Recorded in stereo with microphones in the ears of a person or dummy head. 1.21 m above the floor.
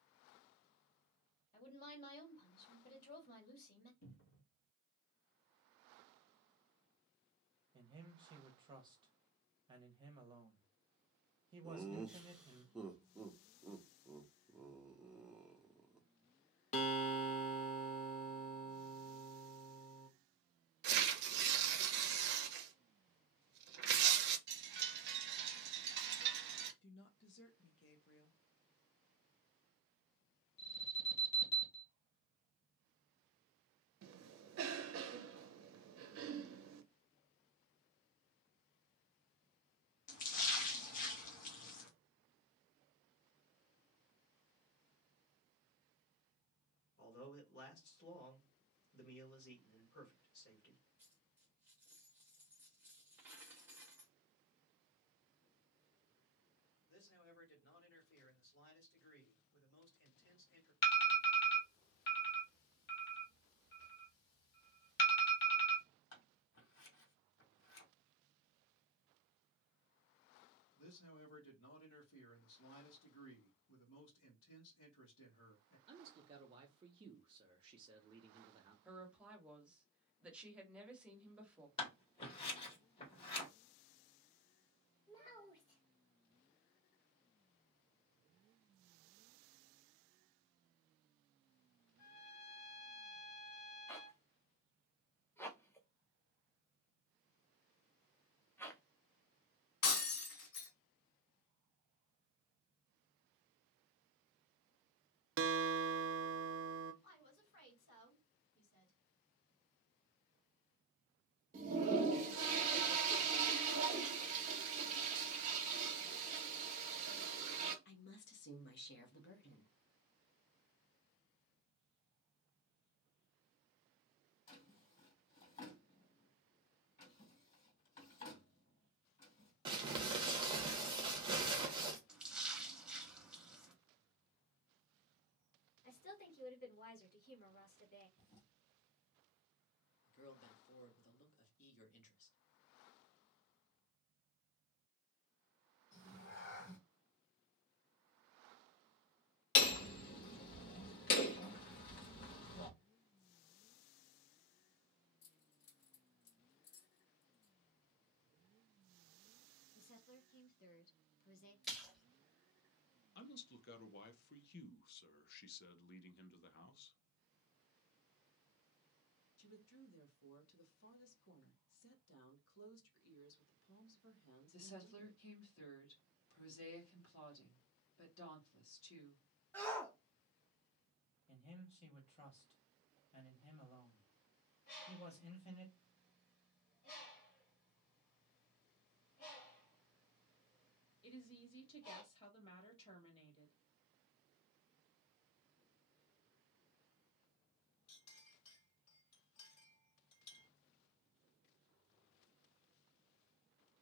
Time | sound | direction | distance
1.5 | a woman speaking | 40° left (ahead or behind) | 1.7 m
4.0 | a cupboard door | 80° left | 1.7 m
7.7 | a man speaking | 20° right (ahead or behind) | 0.9 m
11.6 | laughter | centre (ahead or behind) | 0.7 m
16.7 | a guitar | 40° left (ahead or behind) | 0.7 m
20.8 | tearing paper | 60° right (ahead or behind) | 0.8 m
24.5 | a chime | 60° right (ahead or behind) | 0.9 m
26.8 | a woman speaking | 55° left (ahead or behind) | 0.6 m
30.6 | an alarm | 55° left (ahead or behind) | 2 m
34.0 | a cough | 75° right (ahead or behind) | 0.7 m
40.1 | a splash | 45° left (ahead or behind) | 0.9 m
47.0 | a man speaking | 50° left (ahead or behind) | 1.5 m
51.0 | a dropped coin | 5° right (ahead or behind) | 1.0 m
56.9 | a man speaking | 60° left (ahead or behind) | 1.9 m
60.8 | an alarm | 50° left (ahead or behind) | 1.5 m
66.1 | scissors | 75° left (ahead or behind) | 1.7 m
70.8 | a man speaking | 65° left (ahead or behind) | 1.3 m
75.9 | a man speaking | 25° right (ahead or behind) | 0.6 m
78.8 | a woman speaking | 10° right (ahead or behind) | 1.2 m
81.8 | scissors | 30° left (ahead or behind) | 1.6 m
85.1 | a child speaking | 20° left (ahead or behind) | 0.8 m
92.0 | a trumpet | 35° left (ahead or behind) | 1.5 m
93.9 | a zipper | 15° left (ahead or behind) | 0.7 m
99.8 | breaking glass | 55° left (ahead or behind) | 2 m
105.4 | a guitar | 60° right (ahead or behind) | 0.5 m
107.0 | a woman speaking | 60° left (ahead or behind) | 2.0 m
111.5 | a toilet flushing | 45° right (ahead or behind) | 1.2 m
117.8 | a woman speaking | 55° left (ahead or behind) | 1.0 m
124.5 | a drawer | 40° left (ahead or behind) | 1.9 m
129.7 | crumpling | 20° right (ahead or behind) | 0.8 m
132.1 | a splash | 5° right (ahead or behind) | 1.3 m
135.8 | a woman speaking | 50° left (ahead or behind) | 1.4 m
138.2 | a toilet flushing | 60° left (ahead or behind) | 1.0 m
140.1 | a man speaking | 45° left (ahead or behind) | 1.4 m
145.9 | a cat meowing | 60° left (ahead or behind) | 1.9 m
149.6 | hammering | 55° left (ahead or behind) | 1.0 m
155.2 | keys jangling | 70° left (ahead or behind) | 1.7 m
159.8 | a woman speaking | 45° left (ahead or behind) | 0.7 m
161.6 | a splash | centre (ahead or behind) | 0.7 m
163.2 | a man speaking | 50° left (ahead or behind) | 0.6 m
169.4 | a woman speaking | 75° left (ahead or behind) | 1.2 m
174.5 | a woman speaking | 70° left (ahead or behind) | 1.3 m
179.5 | a shout | 15° left (ahead or behind) | 1.1 m
181.3 | a man speaking | 35° left (ahead or behind) | 1.4 m
184.7 | a bird | 50° left (ahead or behind) | 1.5 m
191.0 | a woman speaking | 30° left (ahead or behind) | 1.6 m
197.9 | a clink | 35° left (ahead or behind) | 1.8 m